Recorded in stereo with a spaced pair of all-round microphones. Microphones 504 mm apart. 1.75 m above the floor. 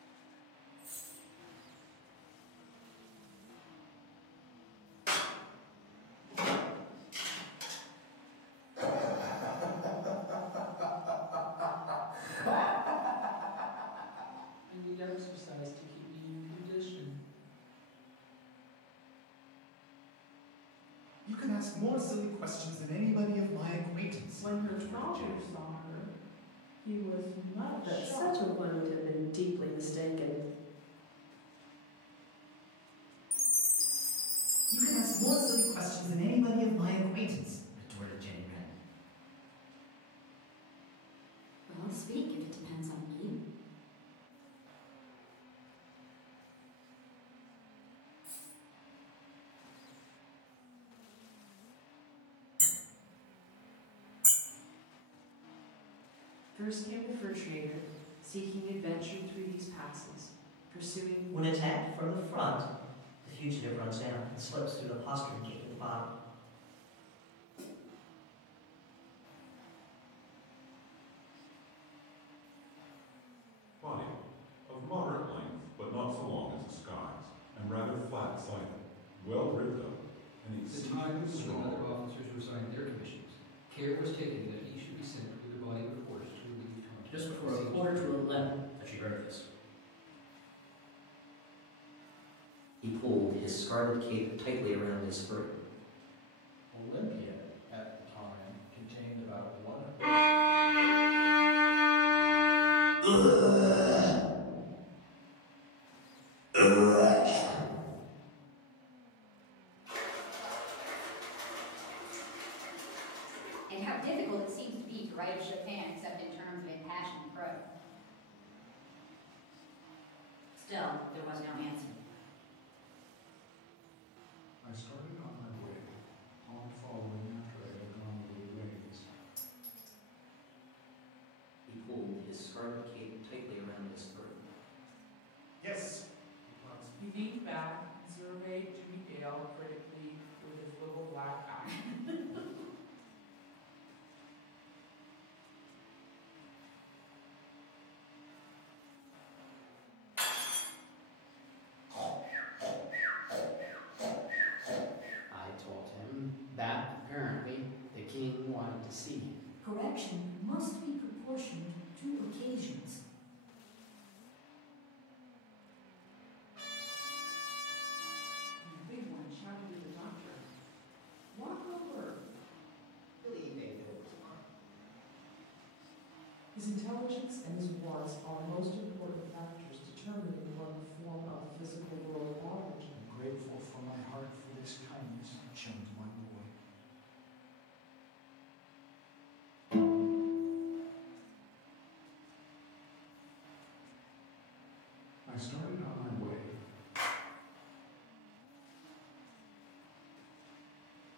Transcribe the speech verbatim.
I need exercise to keep me in condition. You can ask more silly questions than anybody of my acquaintance. When her father saw her, he was much that shocked. Such a one would have been deeply mistaken. You can ask more silly questions than anybody of my acquaintance, retorted Jenny Wren. Well, I'll speak if it depends on you. First came the fur trader, seeking adventure through these passes, pursuing... When attacked from the front, the fugitive runs down and slips through the postern gate at the bottom. Body of moderate length, but not so long as the skies, and rather flat-sided, well ribbed up, and exceedingly strong. The time other officers resigned their commissions, care was taken that each should be sent with a body of horse to relieve Tom. Just before a quarter to eleven that she heard this. He pulled his scarlet cape tightly around his fur. Olympia, at the time, contained about one And how difficult it seems to be to write of Chopin except in terms of impassioned prose. Still, there was no answer. I started on my way, on following after I had gone over the waves. He pulled his scarlet cape tightly around his fur. Yes. He leaned back and surveyed Jimmy Dale critically with his little black eye. That, apparently, the king wanted to see. Correction must be proportioned to occasions. The big one shouted to the doctor. Walk over. Billy made it over. His intelligence and his wants are most important factors determining what the form of the physical world are. I'm grateful for my heart for this kindness, chummed my boy. I started on my way.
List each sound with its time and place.
0.8 s a dropped coin: 30° right (ahead or behind), 1.4 m
5.1 s a crack: 15° right (ahead or behind), 0.9 m
8.8 s laughter: 20° right (ahead or behind), 0.8 m
14.7 s a woman speaking: 50° right (ahead or behind), 0.9 m
21.3 s a man speaking: 75° right (ahead or behind), 0.8 m
24.4 s a woman speaking: 50° left (ahead or behind), 0.6 m
27.9 s a woman speaking: 45° left (ahead or behind), 0.5 m
33.3 s a chime: 20° left (ahead or behind), 0.5 m
34.7 s a man speaking: 35° right (ahead or behind), 1.3 m
41.7 s a woman speaking: 35° left (ahead or behind), 0.5 m
48.2 s a dropped coin: 25° right (ahead or behind), 1.2 m
52.6 s hammering: 30° right (ahead or behind), 0.9 m
56.5 s a woman speaking: 25° right (ahead or behind), 0.5 m
61.3 s a man speaking: 55° right (ahead or behind), 1.2 m
67.6 s a snare drum: 5° right (ahead or behind), 1.2 m
73.8 s a man speaking: centre (ahead or behind), 0.8 m
80.7 s a man speaking: 30° right (ahead or behind), 1.0 m
87.1 s a man speaking: 30° right (ahead or behind), 1.0 m
92.8 s a man speaking: 35° right (ahead or behind), 0.8 m
96.7 s a man speaking: 45° right (ahead or behind), 0.9 m
100.0 s a violin: 30° right (ahead or behind), 1.4 m
103.0 s a scream: 45° right (ahead or behind), 1.0 m
109.9 s a splash: 10° right (ahead or behind), 0.5 m
113.7 s a woman speaking: 50° right (ahead or behind), 0.8 m
120.6 s a woman speaking: 15° left (ahead or behind), 0.9 m
124.6 s a man speaking: 35° left (ahead or behind), 0.6 m
129.4 s a clink: 15° left (ahead or behind), 1.0 m
131.7 s a man speaking: 30° left (ahead or behind), 0.9 m
135.6 s a man speaking: 75° right (ahead or behind), 0.8 m
137.0 s a woman speaking: 60° right (ahead or behind), 0.7 m
141.6 s a giggle: 45° right (ahead or behind), 1.2 m
150.2 s cutlery clinking: 5° right (ahead or behind), 1.2 m
151.9 s snoring: 40° right (ahead or behind), 0.8 m
155.3 s a man speaking: 5° right (ahead or behind), 0.6 m
159.6 s a man speaking: 45° right (ahead or behind), 1.3 m
166.6 s a trumpet: 5° right (ahead or behind), 1.7 m
168.6 s a woman speaking: 10° right (ahead or behind), 0.7 m
173.2 s a man speaking: 40° right (ahead or behind), 0.9 m
176.6 s a woman speaking: 50° right (ahead or behind), 1.3 m
182.9 s a man speaking: 55° right (ahead or behind), 0.8 m
189.7 s a guitar: 25° right (ahead or behind), 1.6 m
195.3 s a man speaking: 10° right (ahead or behind), 0.6 m
196.9 s a clap: 30° left (ahead or behind), 1.0 m